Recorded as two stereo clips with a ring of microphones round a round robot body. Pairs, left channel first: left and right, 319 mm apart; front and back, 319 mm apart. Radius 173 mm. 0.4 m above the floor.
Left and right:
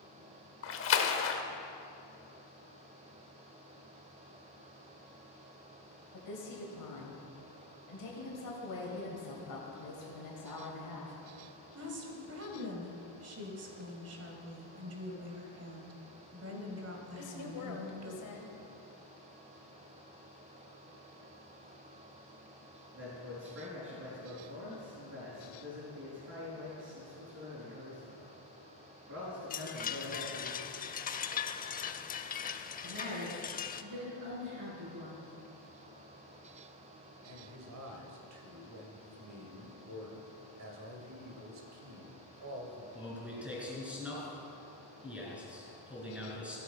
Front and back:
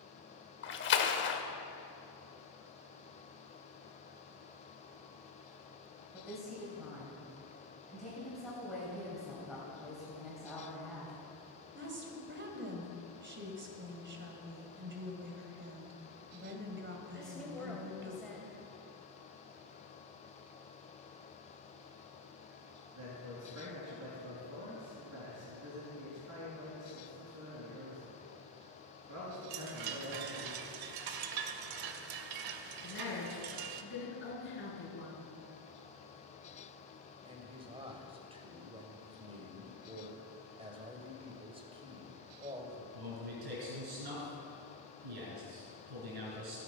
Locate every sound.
0.6 s a splash: 50° left, 0.7 m
6.1 s a woman speaking: 90° left, 2.5 m
11.8 s a woman speaking: 130° right, 2 m
17.2 s a woman speaking: 90° left, 2.0 m
22.9 s a man speaking: 135° right, 4.5 m
29.5 s a chime: 155° left, 0.6 m
32.8 s a woman speaking: 50° right, 4.5 m
37.2 s a man speaking: 110° right, 2 m
42.9 s a man speaking: 175° right, 4.5 m